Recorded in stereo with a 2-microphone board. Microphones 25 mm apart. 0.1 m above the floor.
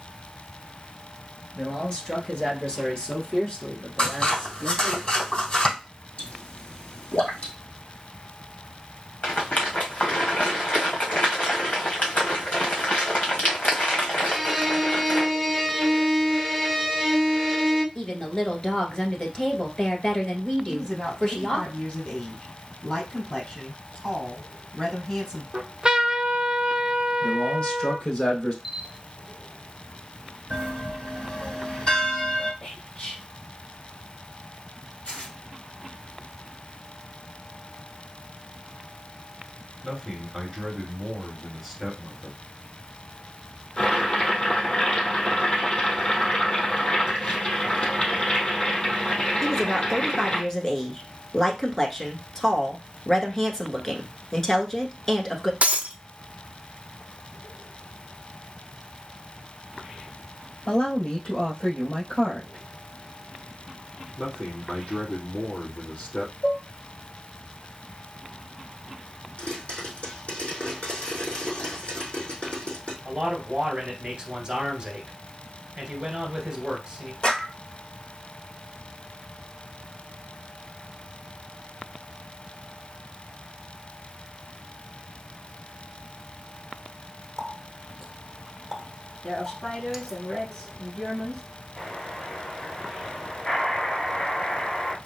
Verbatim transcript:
Bilal struck his adversary so fiercely that the lance splintered. Even the little dogs under the table fare better than we do. He's about fifty-five years of age, light complexion, tall, rather handsome. Bilal struck his adversary. Nothing I dreaded more than a stepmother. He was about thirty-five years of age, light complexion, tall, rather handsome looking, intelligent, and of good... Allow me to offer you my card. Nothing I dreaded more than a step... A lot of water in it makes one's arms ache. And he went on with his work, see? There are spiders and rats and Germans.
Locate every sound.
1.6 s a man speaking: 30° left (ahead or behind), 2 m; by 5.0 s 50° left (ahead or behind), 3.5 m
4.0 s scissors: 35° left (ahead or behind), 3.5 m
6.2 s a pop: 60° left (ahead or behind), 3 m
9.2 s a rattle: 70° left (ahead or behind), 1.5 m
14.3 s a violin: centre (ahead or behind), 1.0 m
17.9 s a woman speaking: 30° left (ahead or behind), 1.3 m
20.7 s a woman speaking: 35° left (ahead or behind), 3.5 m
25.5 s a trumpet: 40° right (ahead or behind), 0.6 m
27.2 s a man speaking: 50° left (ahead or behind), 2.5 m
28.6 s a camera shutter: 5° right (ahead or behind), 1.1 m
30.5 s a bell: 40° left (ahead or behind), 3.5 m
32.6 s whispering: 45° left (ahead or behind), 3 m
35.0 s tearing paper: 50° left (ahead or behind), 3.5 m
39.8 s a man speaking: 5° left (ahead or behind), 1.8 m
43.8 s boiling: 30° left (ahead or behind), 3.5 m
49.4 s a woman speaking: 15° left (ahead or behind), 1.1 m
55.6 s breaking glass: 80° right, 0.7 m
60.7 s a woman speaking: 40° left (ahead or behind), 3 m
64.2 s a man speaking: 55° left (ahead or behind), 3 m
66.4 s dishes clattering: 50° left (ahead or behind), 3 m
69.4 s a pop: 55° left (ahead or behind), 3 m
73.0 s a man speaking: 35° right (ahead or behind), 1.5 m
77.2 s a clap: 45° left (ahead or behind), 2.5 m
87.4 s a running tap: 10° right (ahead or behind), 1.2 m
89.2 s a woman speaking: 25° left (ahead or behind), 2 m
91.8 s an explosion: 30° left (ahead or behind), 1.8 m